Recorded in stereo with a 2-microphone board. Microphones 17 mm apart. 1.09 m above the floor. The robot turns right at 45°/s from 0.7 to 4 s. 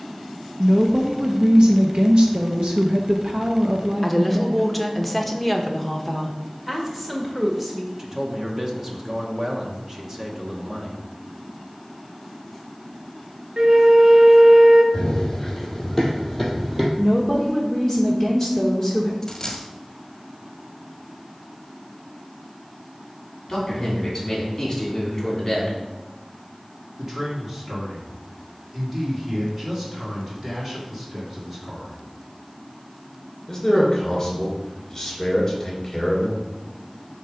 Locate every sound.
0.6 s a woman speaking: 160° right, 0.7 m; by 4.7 s 15° right, 0.7 m
4.0 s a woman speaking: 5° right (ahead or behind), 0.9 m
6.7 s a woman speaking: 20° right (ahead or behind), 1.7 m
8.0 s a man speaking: 30° right (ahead or behind), 1.1 m
13.6 s a flute: 50° right (ahead or behind), 0.8 m
14.9 s running footsteps: 25° left (ahead or behind), 2.5 m; by 16.9 s 15° right (ahead or behind), 1.6 m
17.0 s a woman speaking: 5° right (ahead or behind), 0.9 m
19.2 s a dropped coin: 25° left (ahead or behind), 1.2 m
23.5 s a man speaking: 25° left (ahead or behind), 3.5 m
27.0 s a man speaking: 15° right (ahead or behind), 3 m
33.5 s a man speaking: 30° left (ahead or behind), 3 m